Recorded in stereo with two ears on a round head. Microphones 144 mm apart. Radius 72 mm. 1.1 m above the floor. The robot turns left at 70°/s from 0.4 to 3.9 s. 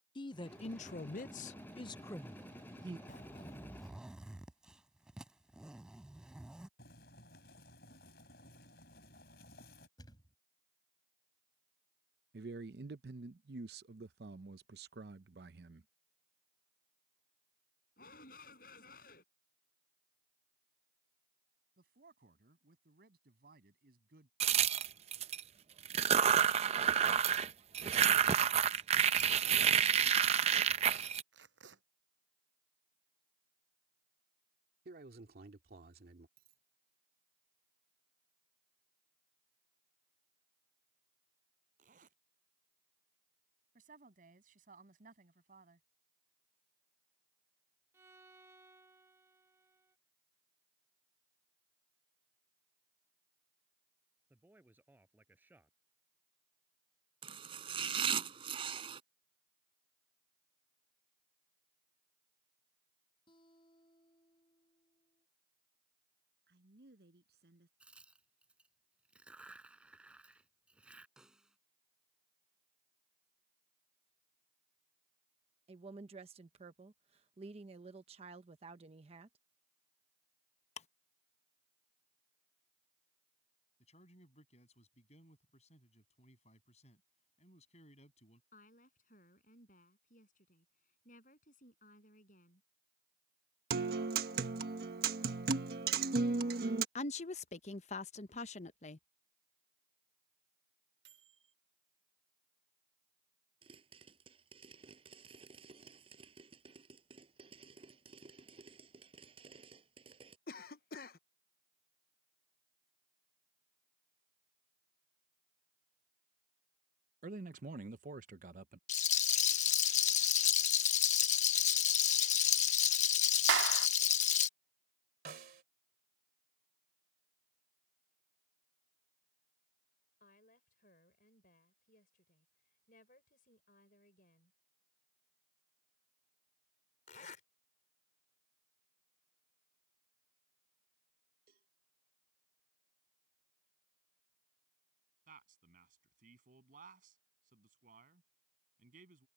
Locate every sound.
0.1 s a man speaking: 140° left; by 3.0 s 40° right
3.1 s a zipper: 55° left; by 6.7 s 5° right
6.8 s boiling: 65° left (ahead or behind)
10.0 s a thud: 25° left (ahead or behind)
12.3 s a man speaking: 70° right (ahead or behind)
18.0 s a shout: 60° left (ahead or behind)
21.8 s a man speaking: 65° right (ahead or behind)
24.4 s a crack: 40° right (ahead or behind)
31.3 s tape being pulled: 80° right
34.9 s a man speaking: 65° right (ahead or behind)
36.4 s a dropped coin: 65° right (ahead or behind)
41.8 s a zipper: 50° right (ahead or behind)
43.8 s a woman speaking: 50° right (ahead or behind)
47.9 s a violin: 15° right (ahead or behind)
54.3 s a man speaking: 10° right (ahead or behind)
57.2 s chopping: 35° right (ahead or behind)
63.3 s a guitar: 30° left (ahead or behind)
66.5 s a woman speaking: 70° right (ahead or behind)
67.8 s a crack: 5° right (ahead or behind)
71.2 s a snare drum: 5° right (ahead or behind)
75.7 s a woman speaking: 40° right (ahead or behind)
80.8 s ticking: 40° left (ahead or behind)
83.8 s a man speaking: 40° left (ahead or behind)
88.5 s a woman speaking: 50° left (ahead or behind)
93.7 s a guitar: 65° right (ahead or behind)
97.0 s a woman speaking: 45° left (ahead or behind)
101.0 s a microwave: 70° right (ahead or behind)
103.6 s a pop: 35° right (ahead or behind)
110.5 s a cough: 60° left (ahead or behind)
117.2 s a man speaking: 50° right (ahead or behind)
118.9 s a rattle: 45° left (ahead or behind)
123.5 s a clap: 90° right
125.2 s a snare drum: 60° right (ahead or behind)
130.2 s a woman speaking: 55° left (ahead or behind)
137.1 s a zipper: 50° left (ahead or behind)
141.5 s a cowbell: 65° right (ahead or behind)
145.3 s a man speaking: 55° right (ahead or behind)